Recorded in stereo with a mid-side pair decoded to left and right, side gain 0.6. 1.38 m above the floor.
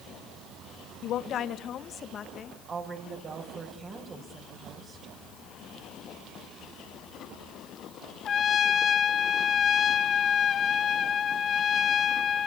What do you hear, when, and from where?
1.0 s a woman speaking: 55° left, 1.2 m; by 2.6 s 40° left, 3 m
2.7 s a woman speaking: 35° right, 6.5 m
8.2 s a trumpet: 40° left, 1.2 m